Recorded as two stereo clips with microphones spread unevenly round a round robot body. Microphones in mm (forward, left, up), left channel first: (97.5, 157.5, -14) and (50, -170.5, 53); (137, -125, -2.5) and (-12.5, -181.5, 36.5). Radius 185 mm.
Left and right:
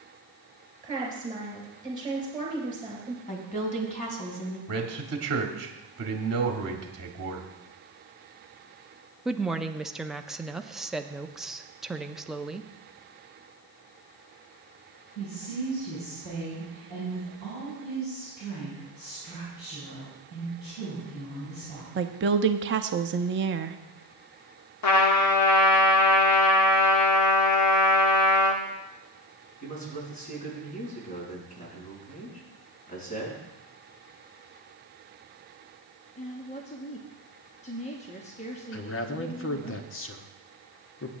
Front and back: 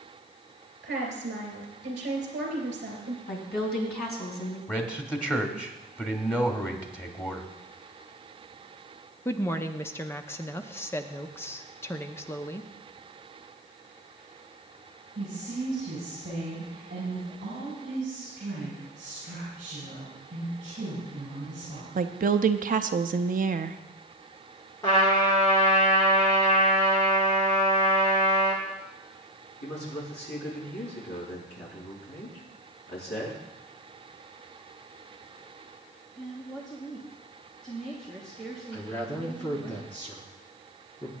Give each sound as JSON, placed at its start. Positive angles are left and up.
{"t": 0.8, "sound": "a woman speaking", "azimuth_deg": 180, "distance_m": 3.0}
{"t": 3.3, "sound": "a woman speaking", "azimuth_deg": 10, "distance_m": 4.0}
{"t": 4.7, "sound": "a man speaking", "azimuth_deg": -50, "distance_m": 1.5}
{"t": 9.2, "sound": "a woman speaking", "azimuth_deg": 10, "distance_m": 0.6}
{"t": 15.2, "sound": "a woman speaking", "azimuth_deg": 160, "distance_m": 4.0}
{"t": 21.9, "sound": "a woman speaking", "azimuth_deg": -155, "distance_m": 0.6}
{"t": 24.8, "sound": "a trumpet", "azimuth_deg": 85, "distance_m": 1.3}
{"t": 29.6, "sound": "a man speaking", "azimuth_deg": 15, "distance_m": 6.5}
{"t": 36.1, "sound": "a woman speaking", "azimuth_deg": 75, "distance_m": 1.1}
{"t": 38.7, "sound": "a man speaking", "azimuth_deg": 85, "distance_m": 1.0}